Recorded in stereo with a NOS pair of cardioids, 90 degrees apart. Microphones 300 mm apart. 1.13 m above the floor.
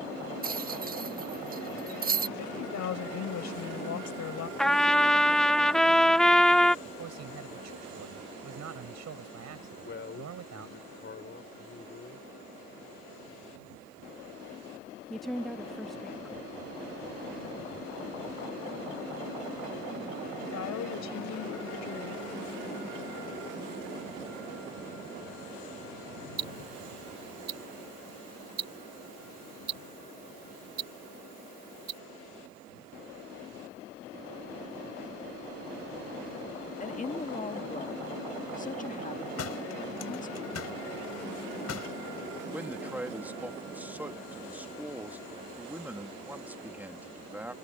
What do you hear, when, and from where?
0.4 s a rattle: 30° right
2.4 s a woman speaking: 65° left
4.6 s a trumpet: straight ahead
6.8 s a man speaking: 65° right
9.8 s a man speaking: 40° left
15.1 s a woman speaking: straight ahead
20.4 s a woman speaking: 70° left
26.4 s ticking: 65° right
36.8 s a woman speaking: 25° left
39.4 s a door slam: 55° left
42.5 s a man speaking: 5° right